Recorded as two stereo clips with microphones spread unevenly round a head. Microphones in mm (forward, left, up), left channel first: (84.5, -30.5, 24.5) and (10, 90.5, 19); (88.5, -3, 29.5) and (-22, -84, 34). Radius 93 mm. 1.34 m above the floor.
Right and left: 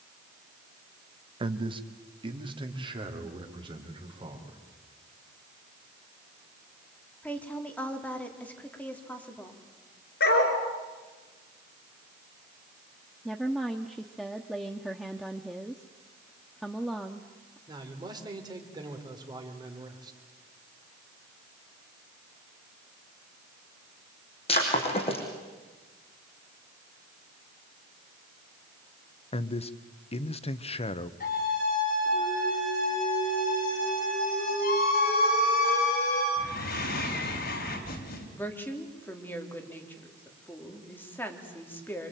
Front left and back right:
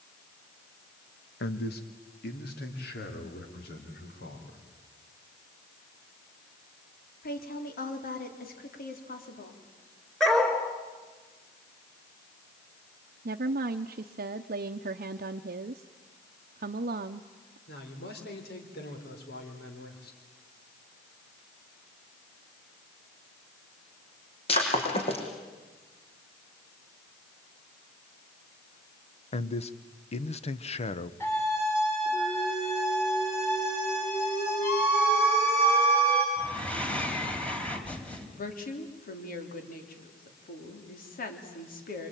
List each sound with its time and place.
1.4 s a man speaking: 65° left, 1.4 m
7.2 s a woman speaking: 20° left, 3.5 m
10.2 s a dog barking: 50° right, 4.5 m
13.2 s a woman speaking: 150° right, 0.8 m
17.7 s a man speaking: 60° left, 4 m
24.5 s breaking glass: 10° right, 5.5 m
29.3 s a man speaking: 10° right, 1.1 m
31.2 s a scream: 40° right, 4 m
36.4 s breathing: 45° right, 3.5 m
38.4 s a woman speaking: 20° left, 3.5 m